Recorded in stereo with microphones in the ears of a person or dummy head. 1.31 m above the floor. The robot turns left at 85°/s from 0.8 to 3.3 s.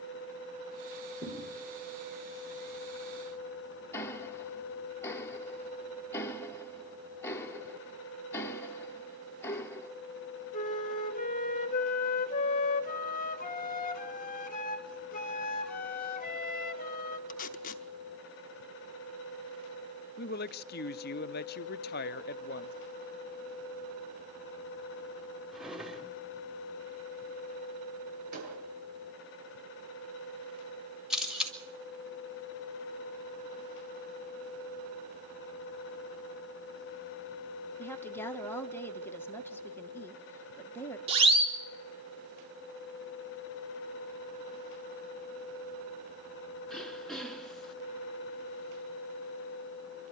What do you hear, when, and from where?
1.2 s a thud: centre (ahead or behind), 6.5 m; by 1.5 s 25° left (ahead or behind), 6.5 m
3.9 s ticking: 20° left (ahead or behind), 1.5 m
10.5 s a flute: 35° left (ahead or behind), 1.0 m
17.3 s tape being pulled: 35° left (ahead or behind), 0.8 m
20.2 s a woman speaking: 45° left (ahead or behind), 0.6 m
25.5 s a drawer: 5° right (ahead or behind), 1.8 m
28.3 s a thud: 45° right (ahead or behind), 9 m
31.1 s a camera shutter: centre (ahead or behind), 3 m
37.8 s a woman speaking: 20° left (ahead or behind), 1.3 m
41.1 s a siren: 25° right (ahead or behind), 3 m
46.7 s throat clearing: 5° left (ahead or behind), 1.2 m